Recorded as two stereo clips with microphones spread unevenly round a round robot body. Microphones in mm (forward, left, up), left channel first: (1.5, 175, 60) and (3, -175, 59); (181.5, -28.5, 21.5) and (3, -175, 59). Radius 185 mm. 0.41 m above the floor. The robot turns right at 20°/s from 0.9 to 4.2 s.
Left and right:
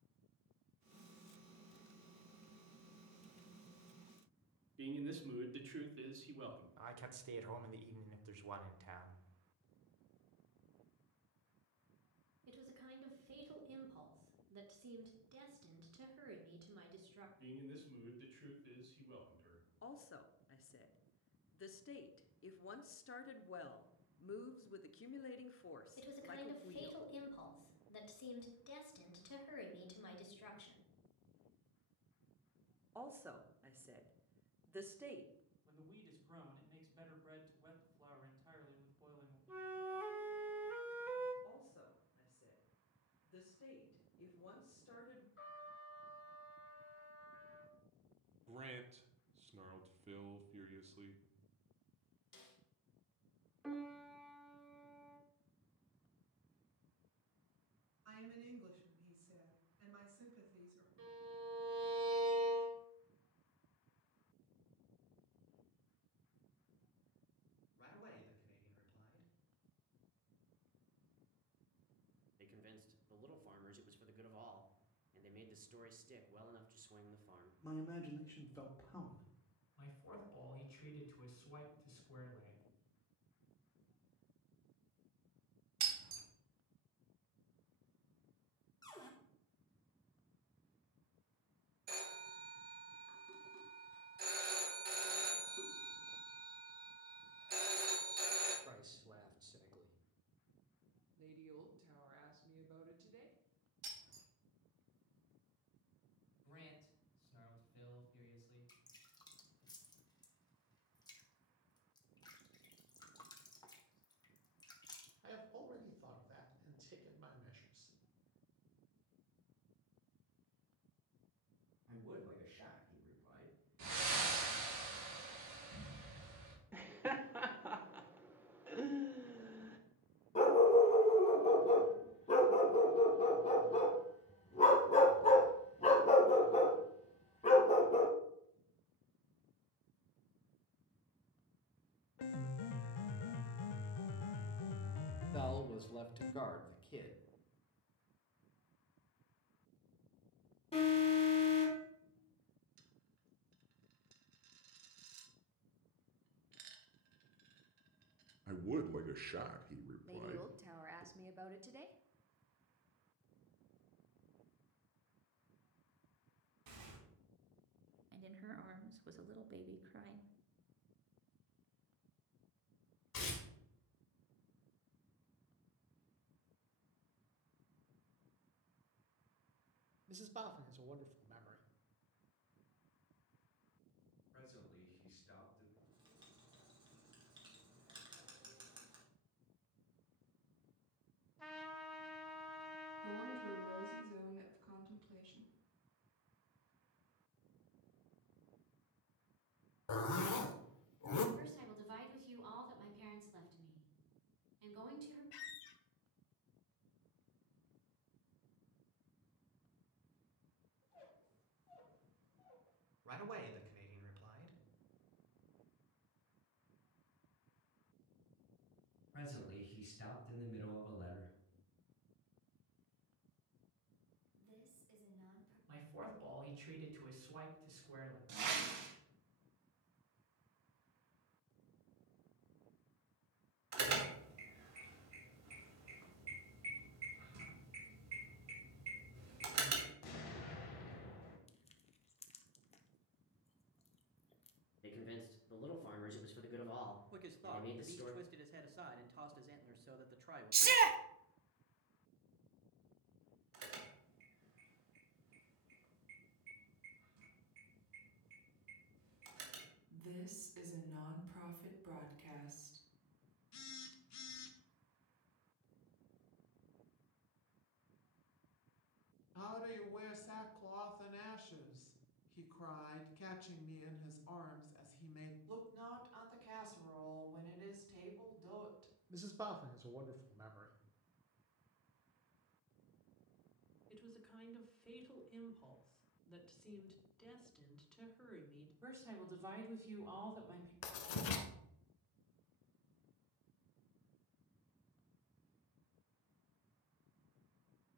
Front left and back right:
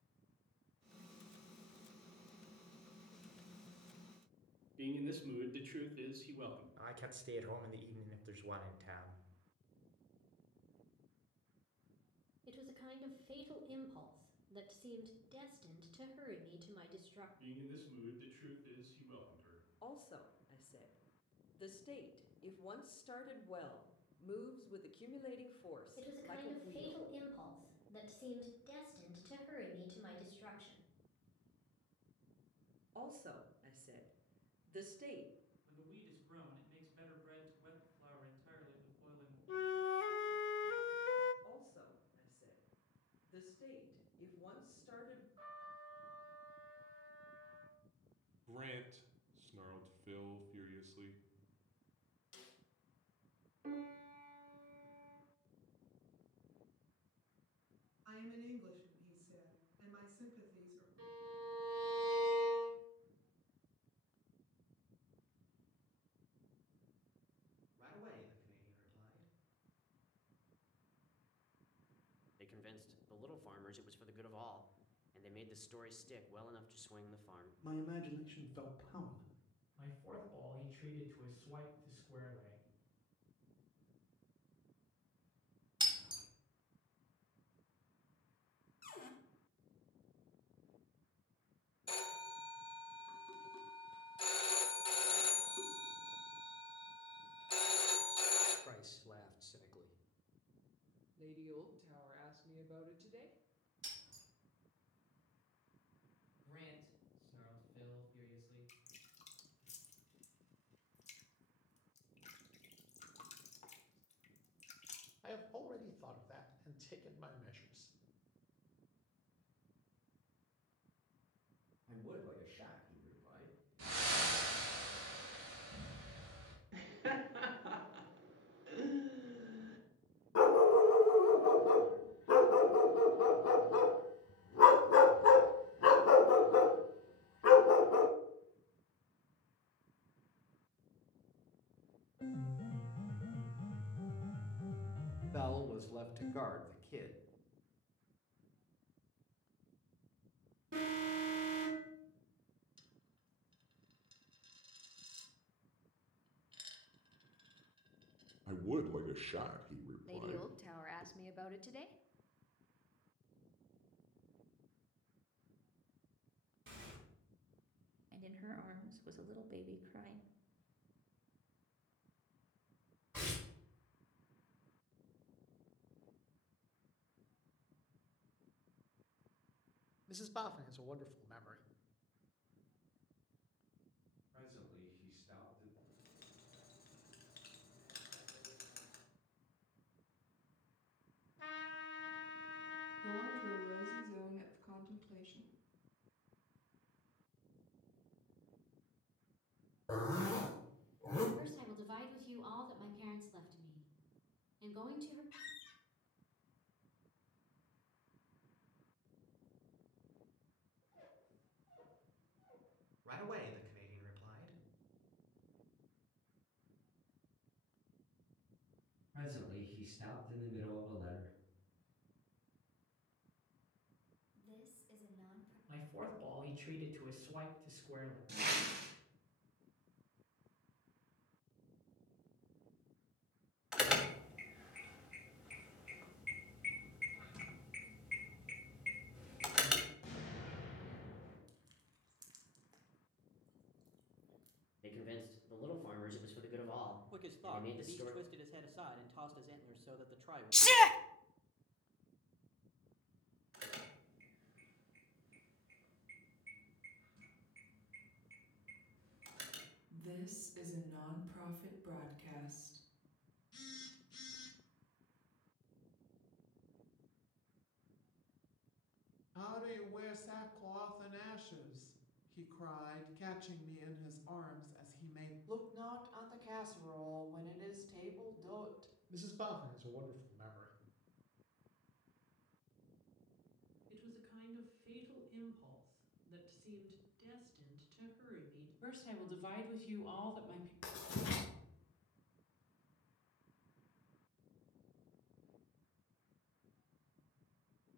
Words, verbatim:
Being in this mood, the truth is he welcomed. I can't stay at home in the evening if there's one in town. It was a kind of fatal impulse that seemed destined to hurry me to my destruction. Being in this mood, the truth is he welcomed her. Also, I said, the state, if once started well, moves with accumulating force. It was a kind of fatal impulse that seemed destined to hurry me to my destruction. Also, I said, the state. When the wheat is grown, it makes better bread to wet the flour entirely with boiling water. Also, I said, the state, if once started... Grant, snarled Phil furiously. I am an Englishman, he said, and my sympathies are... Right away, the Canadian replied. They convinced the little farmers it was for the good of all, and they made the story stick well enough to swing the farm. My imagination felt powerless. My fourth ball he treated to a swipe to square leg. Price laughed cynically. Lady Oldtower asked me about it today. Grant, snarled Phil furiously. I have already thought of that and taken my measures. I would like a shot, he replied. Bell was left to guard the kid. I would like a shot, he replied. Lady Oldtower asked me about it today. And in her arms was a little baby crying. Missus Boffin has a wonderful memory. Presently, he stopped and... Belonged to a rosy zone of contemplation. First, I will divide with you all that my parents left me. And going to her... Right away, the Canadian replied. Presently, he stopped in the middle of a letter. This is a non... My fourth ball he treated to a swipe to square leg. They convinced the little farmers it was for the good of all. Quick as thought, the beast story... twisted his head aside and tossed his antlers so that the try was... This is a non-profit broadcast. How do you wear sackcloth and ashes? He cried, catching me in his arms as he made... Look not on the casserole when it is table d'hote. Missus Boffin has a wonderful memory. It was a kind of fatal impulse that seemed destined to hurry me. First, I will divide with you all that my...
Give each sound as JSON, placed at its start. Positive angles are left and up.
{"t": 4.8, "sound": "a man speaking", "azimuth_deg": -105, "distance_m": 1.6}
{"t": 6.8, "sound": "a man speaking", "azimuth_deg": -105, "distance_m": 1.2}
{"t": 12.5, "sound": "a woman speaking", "azimuth_deg": -70, "distance_m": 1.5}
{"t": 17.4, "sound": "a man speaking", "azimuth_deg": -145, "distance_m": 4.0}
{"t": 19.8, "sound": "a woman speaking", "azimuth_deg": 75, "distance_m": 0.9}
{"t": 26.0, "sound": "a woman speaking", "azimuth_deg": 115, "distance_m": 2.0}
{"t": 33.0, "sound": "a woman speaking", "azimuth_deg": -170, "distance_m": 1.2}
{"t": 35.6, "sound": "a man speaking", "azimuth_deg": -170, "distance_m": 3.0}
{"t": 39.5, "sound": "a flute", "azimuth_deg": -5, "distance_m": 0.6}
{"t": 41.4, "sound": "a woman speaking", "azimuth_deg": 50, "distance_m": 1.7}
{"t": 45.4, "sound": "a trumpet", "azimuth_deg": 145, "distance_m": 6.0}
{"t": 48.5, "sound": "a man speaking", "azimuth_deg": -120, "distance_m": 0.9}
{"t": 52.3, "sound": "a snare drum", "azimuth_deg": 35, "distance_m": 3.0}
{"t": 53.6, "sound": "a piano", "azimuth_deg": 180, "distance_m": 1.4}
{"t": 58.0, "sound": "a woman speaking", "azimuth_deg": -140, "distance_m": 6.0}
{"t": 61.0, "sound": "a violin", "azimuth_deg": -135, "distance_m": 5.5}
{"t": 67.8, "sound": "a man speaking", "azimuth_deg": 150, "distance_m": 5.5}
{"t": 72.4, "sound": "a man speaking", "azimuth_deg": -35, "distance_m": 1.3}
{"t": 77.6, "sound": "a man speaking", "azimuth_deg": 20, "distance_m": 1.4}
{"t": 79.8, "sound": "a man speaking", "azimuth_deg": 130, "distance_m": 4.0}
{"t": 85.8, "sound": "breaking glass", "azimuth_deg": -70, "distance_m": 2.5}
{"t": 88.8, "sound": "a cupboard door", "azimuth_deg": 15, "distance_m": 1.5}
{"t": 91.9, "sound": "a phone ringing", "azimuth_deg": -25, "distance_m": 2.0}
{"t": 98.7, "sound": "a man speaking", "azimuth_deg": -15, "distance_m": 1.4}
{"t": 101.2, "sound": "a woman speaking", "azimuth_deg": -75, "distance_m": 1.3}
{"t": 103.8, "sound": "breaking glass", "azimuth_deg": -110, "distance_m": 5.5}
{"t": 106.4, "sound": "a man speaking", "azimuth_deg": 90, "distance_m": 3.0}
{"t": 108.7, "sound": "dripping", "azimuth_deg": 15, "distance_m": 1.2}
{"t": 115.2, "sound": "a man speaking", "azimuth_deg": -40, "distance_m": 1.3}
{"t": 121.9, "sound": "a man speaking", "azimuth_deg": -75, "distance_m": 4.0}
{"t": 123.8, "sound": "breathing", "azimuth_deg": -135, "distance_m": 5.0}
{"t": 126.7, "sound": "laughter", "azimuth_deg": -175, "distance_m": 1.2}
{"t": 130.3, "sound": "a dog barking", "azimuth_deg": 15, "distance_m": 1.0}
{"t": 142.2, "sound": "a piano", "azimuth_deg": 110, "distance_m": 0.6}
{"t": 145.3, "sound": "a man speaking", "azimuth_deg": 45, "distance_m": 1.2}
{"t": 150.7, "sound": "an alarm", "azimuth_deg": 165, "distance_m": 3.5}
{"t": 152.8, "sound": "a dropped coin", "azimuth_deg": -75, "distance_m": 1.2}
{"t": 158.5, "sound": "a man speaking", "azimuth_deg": -90, "distance_m": 0.9}
{"t": 160.1, "sound": "a woman speaking", "azimuth_deg": -15, "distance_m": 0.9}
{"t": 166.7, "sound": "tearing paper", "azimuth_deg": -105, "distance_m": 4.0}
{"t": 168.1, "sound": "a woman speaking", "azimuth_deg": -105, "distance_m": 0.8}
{"t": 173.1, "sound": "tearing paper", "azimuth_deg": 130, "distance_m": 4.0}
{"t": 180.1, "sound": "a man speaking", "azimuth_deg": -35, "distance_m": 0.9}
{"t": 184.3, "sound": "a man speaking", "azimuth_deg": 145, "distance_m": 5.5}
{"t": 185.8, "sound": "writing", "azimuth_deg": -10, "distance_m": 2.0}
{"t": 191.4, "sound": "a trumpet", "azimuth_deg": 0, "distance_m": 1.3}
{"t": 193.0, "sound": "a woman speaking", "azimuth_deg": -80, "distance_m": 6.0}
{"t": 199.9, "sound": "a zipper", "azimuth_deg": 110, "distance_m": 1.1}
{"t": 201.3, "sound": "a woman speaking", "azimuth_deg": -70, "distance_m": 3.5}
{"t": 205.3, "sound": "a squeak", "azimuth_deg": 70, "distance_m": 0.7}
{"t": 210.8, "sound": "a squeak", "azimuth_deg": 110, "distance_m": 2.5}
{"t": 213.1, "sound": "a man speaking", "azimuth_deg": -130, "distance_m": 2.0}
{"t": 219.1, "sound": "a man speaking", "azimuth_deg": 150, "distance_m": 6.0}
{"t": 224.3, "sound": "a woman speaking", "azimuth_deg": -75, "distance_m": 5.5}
{"t": 225.7, "sound": "a man speaking", "azimuth_deg": -85, "distance_m": 4.5}
{"t": 228.3, "sound": "a whoosh", "azimuth_deg": -90, "distance_m": 2.0}
{"t": 233.7, "sound": "an alarm", "azimuth_deg": -50, "distance_m": 2.5}
{"t": 240.0, "sound": "an explosion", "azimuth_deg": 100, "distance_m": 1.7}
{"t": 241.5, "sound": "crushing", "azimuth_deg": 145, "distance_m": 0.8}
{"t": 244.8, "sound": "a man speaking", "azimuth_deg": 50, "distance_m": 1.2}
{"t": 247.1, "sound": "a man speaking", "azimuth_deg": -85, "distance_m": 1.1}
{"t": 250.5, "sound": "a shout", "azimuth_deg": -35, "distance_m": 1.0}
{"t": 253.5, "sound": "an alarm", "azimuth_deg": -110, "distance_m": 2.5}
{"t": 259.9, "sound": "a woman speaking", "azimuth_deg": -125, "distance_m": 3.5}
{"t": 263.5, "sound": "a phone buzzing", "azimuth_deg": 95, "distance_m": 1.2}
{"t": 269.4, "sound": "a woman speaking", "azimuth_deg": 50, "distance_m": 1.7}
{"t": 275.5, "sound": "a woman speaking", "azimuth_deg": -65, "distance_m": 3.5}
{"t": 279.1, "sound": "a man speaking", "azimuth_deg": -160, "distance_m": 0.9}
{"t": 283.9, "sound": "a woman speaking", "azimuth_deg": 175, "distance_m": 1.9}
{"t": 288.8, "sound": "a woman speaking", "azimuth_deg": -10, "distance_m": 3.0}
{"t": 290.8, "sound": "writing", "azimuth_deg": 85, "distance_m": 1.3}